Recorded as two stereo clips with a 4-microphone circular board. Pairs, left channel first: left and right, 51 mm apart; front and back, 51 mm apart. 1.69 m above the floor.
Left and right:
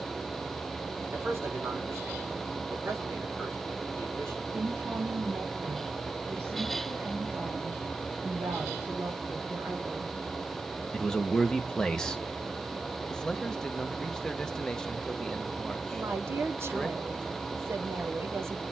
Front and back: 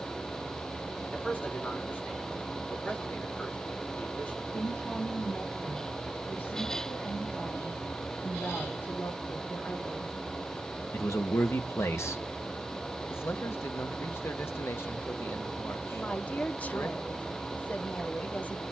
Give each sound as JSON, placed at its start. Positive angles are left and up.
{"t": 1.1, "sound": "a man speaking", "azimuth_deg": -60, "distance_m": 4.5}
{"t": 4.5, "sound": "a woman speaking", "azimuth_deg": -45, "distance_m": 3.5}
{"t": 10.9, "sound": "a man speaking", "azimuth_deg": 15, "distance_m": 1.3}
{"t": 13.1, "sound": "a man speaking", "azimuth_deg": 15, "distance_m": 1.0}
{"t": 15.9, "sound": "a woman speaking", "azimuth_deg": -60, "distance_m": 1.2}